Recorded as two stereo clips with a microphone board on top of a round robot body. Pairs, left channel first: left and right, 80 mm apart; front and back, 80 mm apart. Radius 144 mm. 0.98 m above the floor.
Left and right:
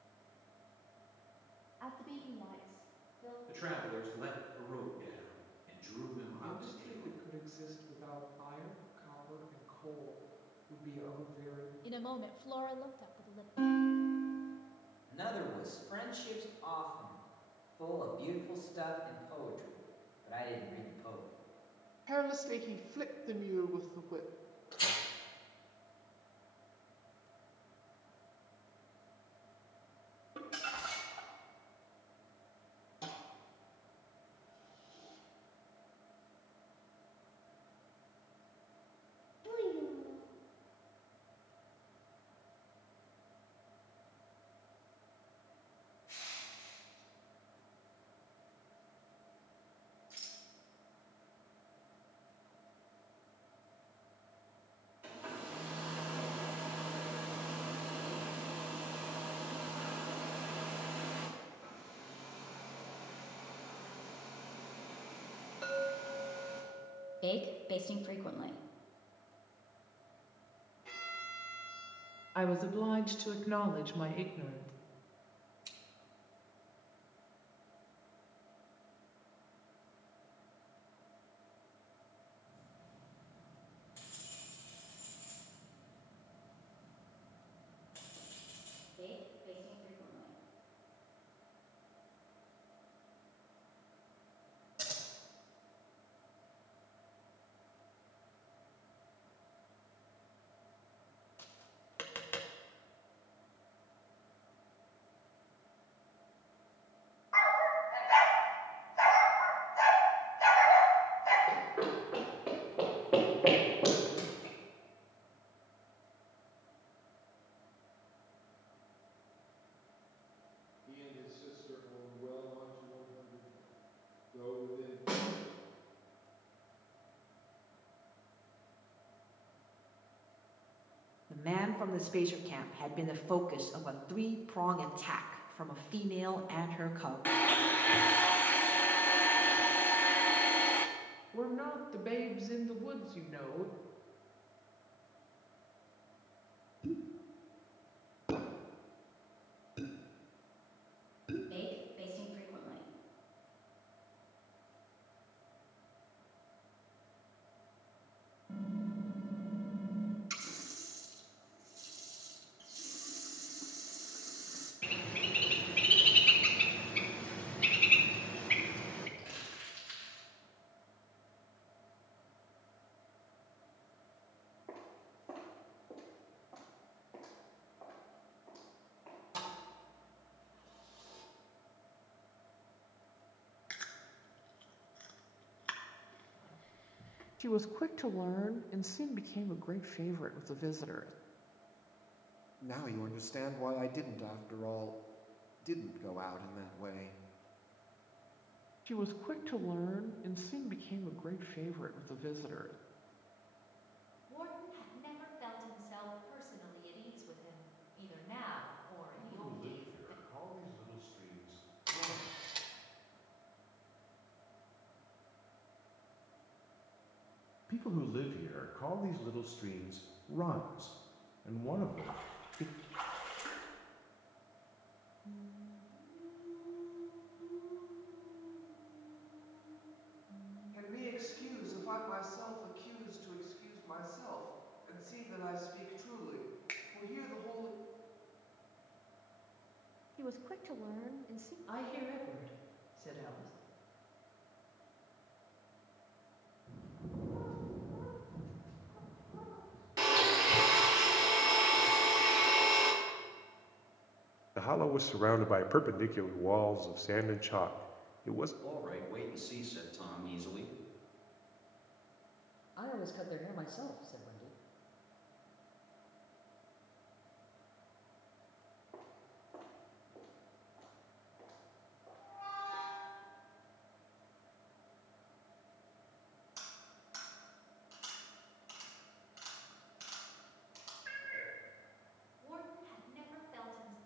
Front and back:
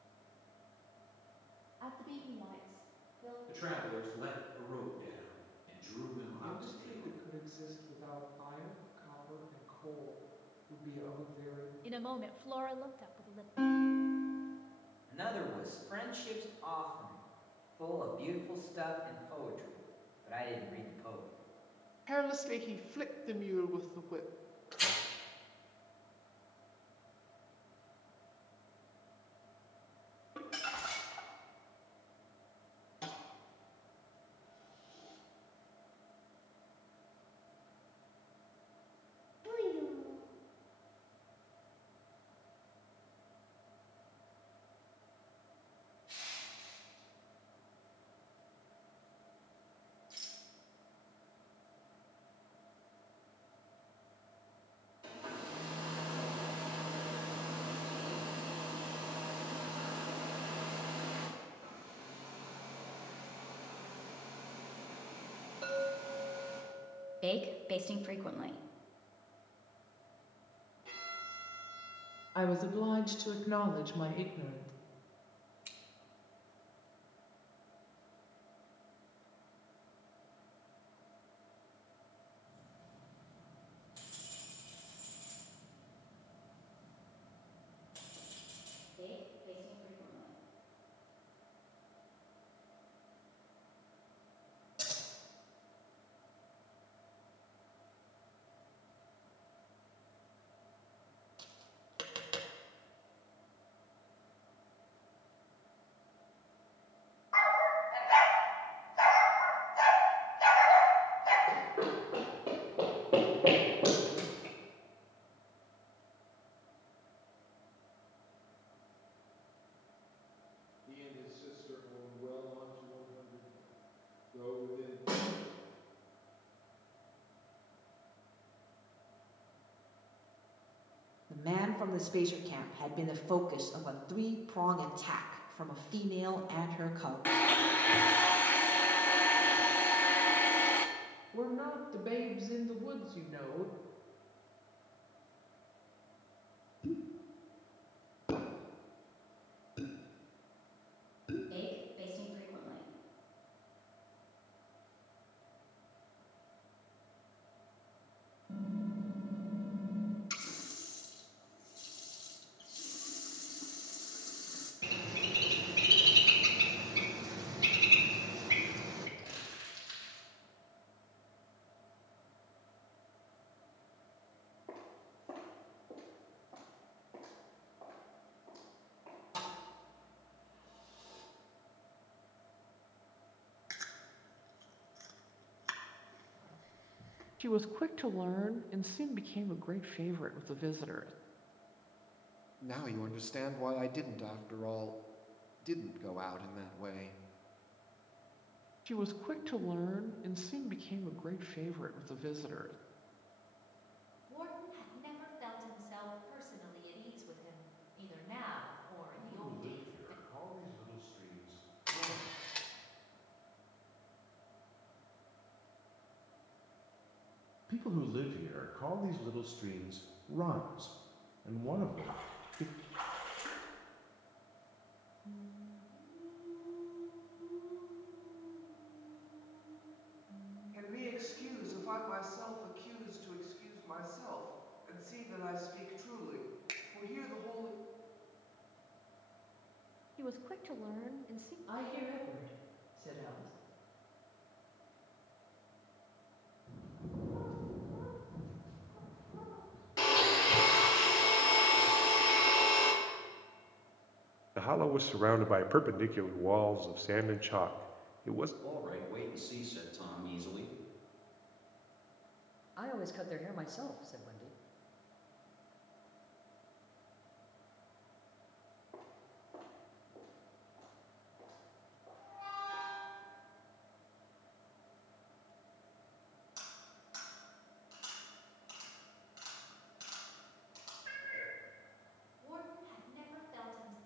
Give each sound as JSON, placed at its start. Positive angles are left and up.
{"t": 1.8, "sound": "a woman speaking", "azimuth_deg": -165, "distance_m": 0.7}
{"t": 3.5, "sound": "a man speaking", "azimuth_deg": -150, "distance_m": 2.5}
{"t": 6.3, "sound": "a woman speaking", "azimuth_deg": -140, "distance_m": 2.5}
{"t": 11.8, "sound": "a woman speaking", "azimuth_deg": 110, "distance_m": 0.5}
{"t": 13.6, "sound": "a guitar", "azimuth_deg": 115, "distance_m": 4.0}
{"t": 15.1, "sound": "a man speaking", "azimuth_deg": 115, "distance_m": 2.5}
{"t": 22.1, "sound": "a woman speaking", "azimuth_deg": -95, "distance_m": 0.9}
{"t": 24.7, "sound": "tearing paper", "azimuth_deg": 95, "distance_m": 3.0}
{"t": 30.4, "sound": "crumpling", "azimuth_deg": -85, "distance_m": 0.9}
{"t": 33.0, "sound": "a thud", "azimuth_deg": 75, "distance_m": 1.1}
{"t": 39.4, "sound": "a child speaking", "azimuth_deg": 110, "distance_m": 1.4}
{"t": 46.1, "sound": "crushing", "azimuth_deg": 145, "distance_m": 2.0}
{"t": 50.1, "sound": "a rattle", "azimuth_deg": -150, "distance_m": 1.2}
{"t": 55.0, "sound": "a hair dryer", "azimuth_deg": -160, "distance_m": 1.8}
{"t": 61.4, "sound": "a hair dryer", "azimuth_deg": 175, "distance_m": 3.5}
{"t": 65.6, "sound": "a chime", "azimuth_deg": 175, "distance_m": 0.5}
{"t": 67.2, "sound": "a woman speaking", "azimuth_deg": 105, "distance_m": 0.8}
{"t": 70.8, "sound": "a violin", "azimuth_deg": 175, "distance_m": 2.0}
{"t": 72.3, "sound": "a woman speaking", "azimuth_deg": 20, "distance_m": 0.8}
{"t": 75.7, "sound": "scissors", "azimuth_deg": -125, "distance_m": 1.3}
{"t": 82.5, "sound": "keys jangling", "azimuth_deg": 150, "distance_m": 3.0}
{"t": 89.0, "sound": "a woman speaking", "azimuth_deg": -150, "distance_m": 4.5}
{"t": 94.8, "sound": "scissors", "azimuth_deg": -150, "distance_m": 0.9}
{"t": 101.4, "sound": "tapping", "azimuth_deg": 155, "distance_m": 0.5}
{"t": 107.3, "sound": "a dog barking", "azimuth_deg": 40, "distance_m": 0.8}
{"t": 111.5, "sound": "running footsteps", "azimuth_deg": -165, "distance_m": 3.5}
{"t": 114.2, "sound": "crushing", "azimuth_deg": 140, "distance_m": 3.0}
{"t": 120.9, "sound": "a man speaking", "azimuth_deg": 160, "distance_m": 3.0}
{"t": 125.1, "sound": "a snare drum", "azimuth_deg": -170, "distance_m": 4.0}
{"t": 131.3, "sound": "a woman speaking", "azimuth_deg": -160, "distance_m": 0.9}
{"t": 137.2, "sound": "a blender", "azimuth_deg": 45, "distance_m": 0.8}
{"t": 141.3, "sound": "a woman speaking", "azimuth_deg": 180, "distance_m": 1.1}
{"t": 146.8, "sound": "a pop", "azimuth_deg": -45, "distance_m": 1.1}
{"t": 151.5, "sound": "a woman speaking", "azimuth_deg": -155, "distance_m": 3.0}
{"t": 158.5, "sound": "typing on a keyboard", "azimuth_deg": -175, "distance_m": 1.7}
{"t": 160.3, "sound": "a running tap", "azimuth_deg": -40, "distance_m": 0.6}
{"t": 164.8, "sound": "a bird", "azimuth_deg": 160, "distance_m": 1.0}
{"t": 169.2, "sound": "crumpling", "azimuth_deg": -155, "distance_m": 3.5}
{"t": 174.7, "sound": "footsteps", "azimuth_deg": -145, "distance_m": 1.3}
{"t": 179.3, "sound": "a thud", "azimuth_deg": -135, "distance_m": 0.9}
{"t": 183.7, "sound": "chewing", "azimuth_deg": 155, "distance_m": 0.9}
{"t": 187.4, "sound": "a woman speaking", "azimuth_deg": 120, "distance_m": 0.6}
{"t": 192.6, "sound": "a man speaking", "azimuth_deg": 70, "distance_m": 0.8}
{"t": 198.9, "sound": "a woman speaking", "azimuth_deg": 115, "distance_m": 0.8}
{"t": 204.3, "sound": "a woman speaking", "azimuth_deg": 145, "distance_m": 2.5}
{"t": 209.1, "sound": "a man speaking", "azimuth_deg": -140, "distance_m": 1.5}
{"t": 211.9, "sound": "a camera shutter", "azimuth_deg": -75, "distance_m": 0.8}
{"t": 217.7, "sound": "a man speaking", "azimuth_deg": 145, "distance_m": 0.5}
{"t": 221.7, "sound": "a splash", "azimuth_deg": -175, "distance_m": 1.8}
{"t": 225.2, "sound": "singing", "azimuth_deg": 155, "distance_m": 4.5}
{"t": 230.7, "sound": "a woman speaking", "azimuth_deg": 135, "distance_m": 3.0}
{"t": 236.7, "sound": "a finger snap", "azimuth_deg": 160, "distance_m": 0.6}
{"t": 240.2, "sound": "a woman speaking", "azimuth_deg": -125, "distance_m": 0.9}
{"t": 241.7, "sound": "a woman speaking", "azimuth_deg": 170, "distance_m": 1.7}
{"t": 246.7, "sound": "a bird", "azimuth_deg": -150, "distance_m": 2.5}
{"t": 250.0, "sound": "a blender", "azimuth_deg": -45, "distance_m": 1.0}
{"t": 254.6, "sound": "a man speaking", "azimuth_deg": 130, "distance_m": 0.6}
{"t": 258.6, "sound": "a man speaking", "azimuth_deg": 170, "distance_m": 2.0}
{"t": 262.8, "sound": "a man speaking", "azimuth_deg": 90, "distance_m": 0.7}
{"t": 268.9, "sound": "footsteps", "azimuth_deg": -145, "distance_m": 1.3}
{"t": 272.2, "sound": "a squeak", "azimuth_deg": 155, "distance_m": 1.7}
{"t": 276.6, "sound": "cutlery clinking", "azimuth_deg": -145, "distance_m": 3.0}
{"t": 281.1, "sound": "a cat meowing", "azimuth_deg": -155, "distance_m": 0.6}
{"t": 282.4, "sound": "a woman speaking", "azimuth_deg": -160, "distance_m": 4.0}